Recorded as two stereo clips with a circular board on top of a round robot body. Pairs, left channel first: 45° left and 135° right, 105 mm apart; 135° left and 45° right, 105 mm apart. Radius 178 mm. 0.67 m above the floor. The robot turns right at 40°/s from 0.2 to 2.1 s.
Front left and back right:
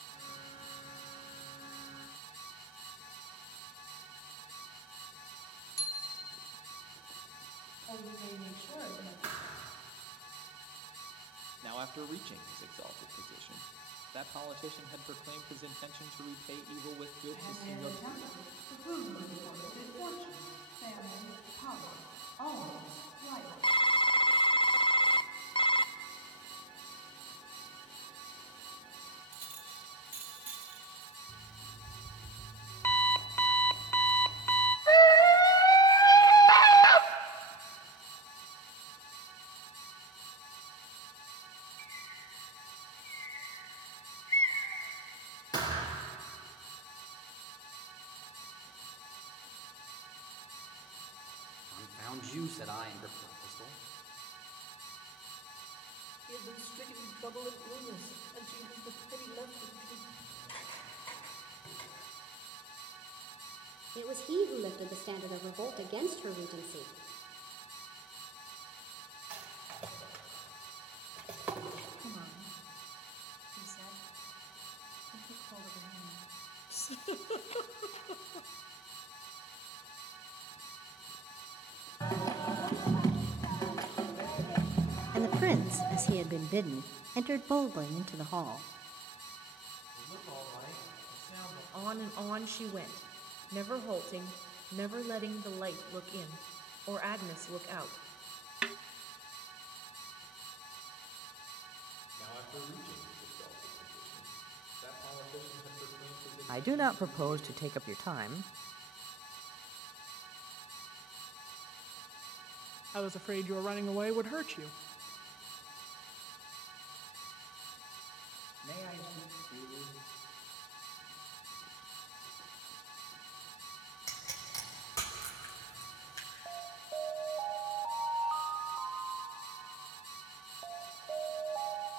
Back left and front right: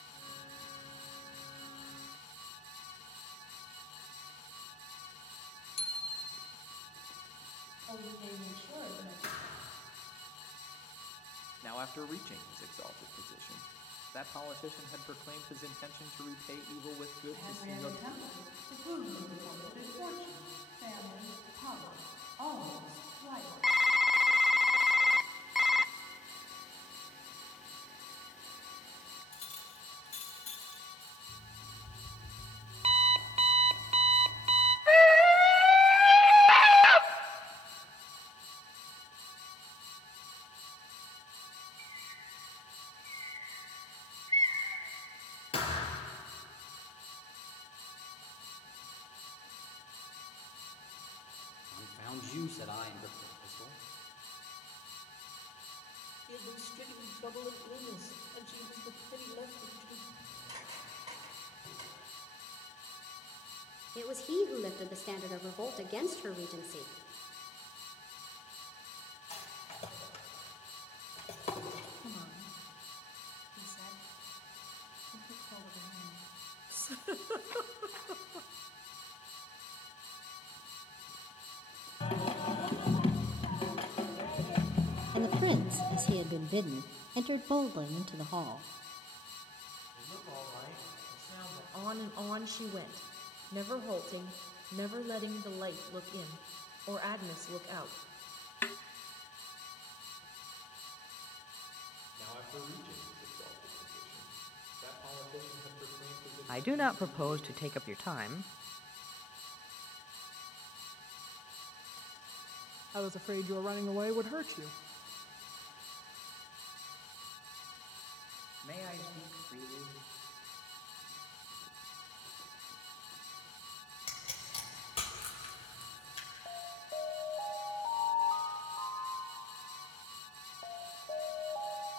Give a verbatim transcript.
Now, after reaching his exalted position, that politician had proclaimed his intention to repay evil with good to Signor to prove the good fortune, family, power, always life. You, said I, and gripped the pistol. He had been stricken with trouble and illness, and she was the pity left with him. It was he who lifted the standard of revolt against her regency. Come on, he said. He took hold of her hand. As he had been bidden, entered boldly into the hall. It looked all right. It sounded... On and on she went, never halting, never letting the light look in, or Agnes look out. Now after reaching his exalted position, that politician had proclaimed his... I do not propose to take up your time. I was afraid your running away would hurt you. May I speak freely?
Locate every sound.
5.8 s a bicycle bell: 100° left, 2 m
7.9 s a woman speaking: straight ahead, 4 m
9.2 s a thud: 150° left, 4 m
11.6 s a man speaking: 160° right, 1.1 m
17.3 s a woman speaking: 25° left, 5 m
23.6 s typing on a keyboard: 40° left, 0.7 m
29.3 s a clink: 150° left, 4.5 m
31.3 s an alarm clock: 20° right, 1.3 m
34.9 s a scream: 45° left, 1.3 m
41.8 s a bird: 5° right, 2.5 m
45.5 s a thud: 100° left, 5 m
51.7 s a man speaking: 135° left, 2.0 m
56.3 s a man speaking: 120° left, 3 m
60.1 s dishes clattering: 10° left, 3.5 m
64.0 s a woman speaking: 135° right, 1.3 m
69.3 s a rattle: 150° left, 3.5 m
72.0 s a woman speaking: 165° left, 2 m
76.7 s a giggle: 25° left, 0.5 m
82.0 s singing: 105° left, 0.6 m
85.1 s a woman speaking: 70° right, 0.7 m
89.9 s a man speaking: 80° left, 5.5 m
91.7 s a woman speaking: 80° right, 1.2 m
98.6 s a snare drum: 160° left, 1.1 m
102.2 s a man speaking: 40° left, 3 m
106.5 s a man speaking: 115° right, 0.5 m
112.9 s a woman speaking: 50° right, 0.6 m
118.6 s a man speaking: 45° left, 2.5 m
124.1 s a pop: 105° left, 4.5 m
126.5 s an alarm: 140° left, 3 m